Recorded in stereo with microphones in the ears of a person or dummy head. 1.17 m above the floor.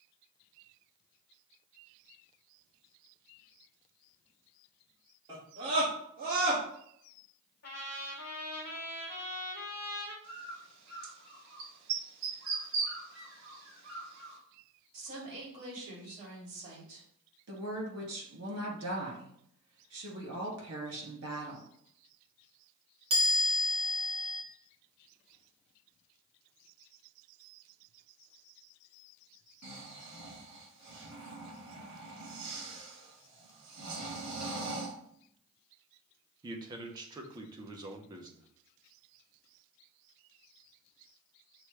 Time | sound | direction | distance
5.3 | a scream | 20° right (ahead or behind) | 1.3 m
7.6 | a trumpet | 50° left (ahead or behind) | 1.2 m
10.2 | a bird | 60° right (ahead or behind) | 1.3 m
14.9 | a woman speaking | 40° right (ahead or behind) | 2 m
17.5 | a woman speaking | 75° right (ahead or behind) | 1.9 m
23.1 | a chime | 30° right (ahead or behind) | 0.5 m
29.6 | snoring | 80° right | 1.9 m
36.4 | a man speaking | 20° right (ahead or behind) | 0.5 m